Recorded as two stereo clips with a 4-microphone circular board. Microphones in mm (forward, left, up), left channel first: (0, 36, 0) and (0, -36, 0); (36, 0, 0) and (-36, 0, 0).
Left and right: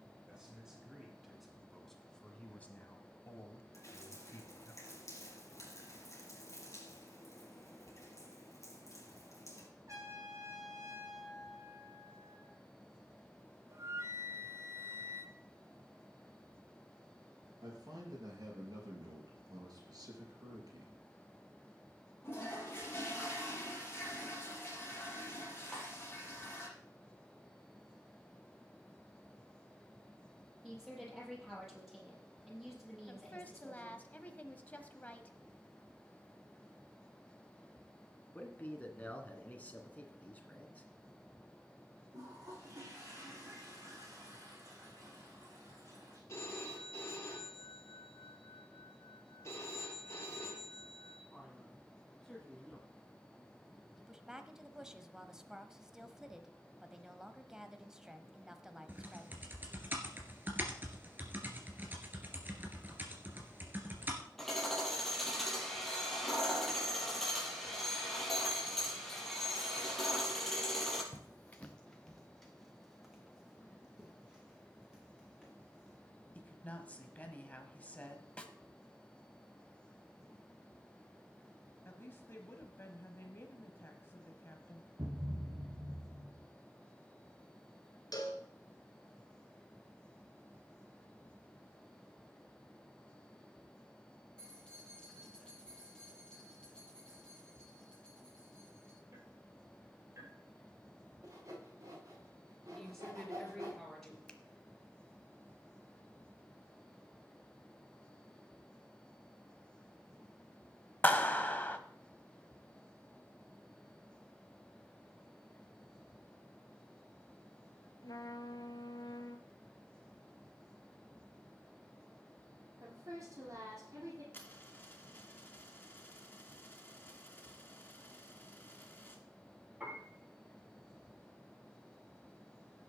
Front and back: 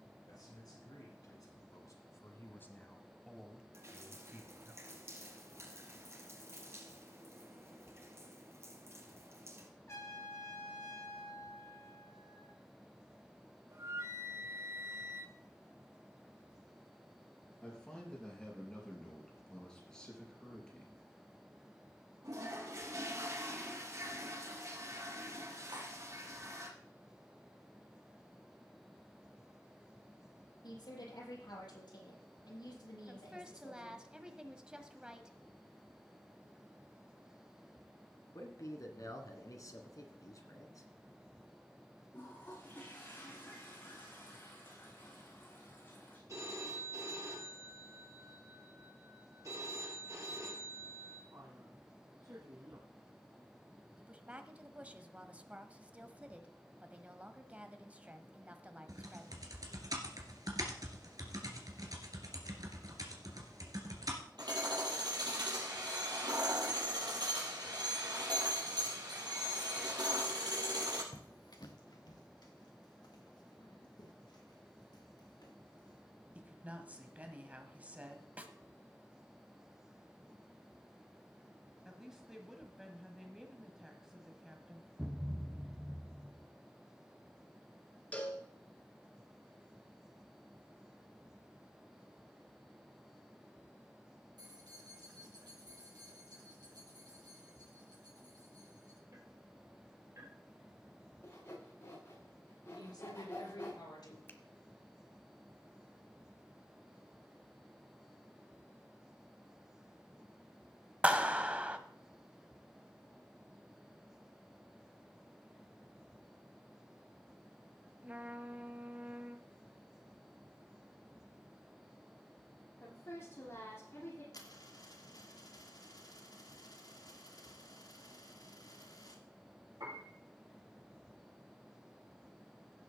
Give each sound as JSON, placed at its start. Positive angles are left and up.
{"t": 0.2, "sound": "a man speaking", "azimuth_deg": -10, "distance_m": 3.5}
{"t": 3.7, "sound": "dripping", "azimuth_deg": 130, "distance_m": 5.0}
{"t": 9.9, "sound": "a trumpet", "azimuth_deg": -45, "distance_m": 8.0}
{"t": 13.7, "sound": "a flute", "azimuth_deg": -135, "distance_m": 0.6}
{"t": 17.6, "sound": "a man speaking", "azimuth_deg": -75, "distance_m": 5.0}
{"t": 22.2, "sound": "a toilet flushing", "azimuth_deg": 145, "distance_m": 5.5}
{"t": 25.7, "sound": "cutlery clinking", "azimuth_deg": 170, "distance_m": 3.5}
{"t": 30.6, "sound": "a woman speaking", "azimuth_deg": -5, "distance_m": 5.5}
{"t": 33.1, "sound": "a woman speaking", "azimuth_deg": 120, "distance_m": 1.3}
{"t": 38.4, "sound": "a man speaking", "azimuth_deg": 25, "distance_m": 2.0}
{"t": 42.1, "sound": "a toilet flushing", "azimuth_deg": -55, "distance_m": 6.5}
{"t": 46.3, "sound": "a phone ringing", "azimuth_deg": 140, "distance_m": 4.0}
{"t": 51.3, "sound": "a man speaking", "azimuth_deg": 175, "distance_m": 2.0}
{"t": 54.0, "sound": "a woman speaking", "azimuth_deg": -150, "distance_m": 1.0}
{"t": 58.9, "sound": "typing on a keyboard", "azimuth_deg": -150, "distance_m": 2.0}
{"t": 64.4, "sound": "hammering", "azimuth_deg": 180, "distance_m": 4.0}
{"t": 71.1, "sound": "footsteps", "azimuth_deg": 40, "distance_m": 1.0}
{"t": 76.3, "sound": "a woman speaking", "azimuth_deg": 135, "distance_m": 1.5}
{"t": 78.4, "sound": "a snare drum", "azimuth_deg": 145, "distance_m": 0.9}
{"t": 81.8, "sound": "a woman speaking", "azimuth_deg": 105, "distance_m": 1.1}
{"t": 85.0, "sound": "a thud", "azimuth_deg": -95, "distance_m": 2.5}
{"t": 88.1, "sound": "a cowbell", "azimuth_deg": 70, "distance_m": 2.5}
{"t": 94.4, "sound": "keys jangling", "azimuth_deg": 170, "distance_m": 5.0}
{"t": 99.1, "sound": "ticking", "azimuth_deg": -135, "distance_m": 3.0}
{"t": 101.2, "sound": "sawing", "azimuth_deg": -45, "distance_m": 7.0}
{"t": 102.8, "sound": "a woman speaking", "azimuth_deg": 5, "distance_m": 5.0}
{"t": 104.3, "sound": "a finger snap", "azimuth_deg": 20, "distance_m": 1.1}
{"t": 111.0, "sound": "a clap", "azimuth_deg": 130, "distance_m": 0.9}
{"t": 118.0, "sound": "a trumpet", "azimuth_deg": 110, "distance_m": 0.6}
{"t": 122.8, "sound": "a woman speaking", "azimuth_deg": -50, "distance_m": 8.0}
{"t": 124.3, "sound": "a dropped coin", "azimuth_deg": 25, "distance_m": 3.0}
{"t": 129.8, "sound": "a piano", "azimuth_deg": -160, "distance_m": 7.0}